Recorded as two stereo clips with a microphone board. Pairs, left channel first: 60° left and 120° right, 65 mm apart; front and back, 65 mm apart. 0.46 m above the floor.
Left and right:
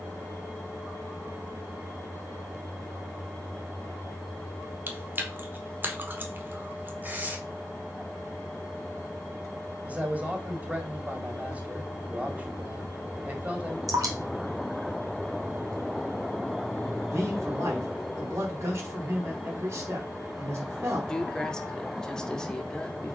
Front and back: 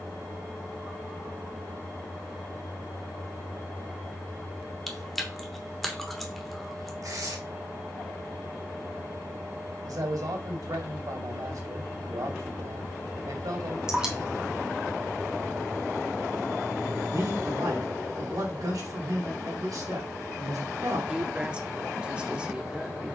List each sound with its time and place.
4.9 s chewing: 85° right, 1.4 m
7.0 s tearing paper: 175° right, 1.8 m
9.8 s a man speaking: 175° left, 2.0 m
13.9 s dripping: 100° right, 2.0 m
17.1 s a man speaking: 160° right, 4 m
21.1 s a man speaking: 130° left, 1.0 m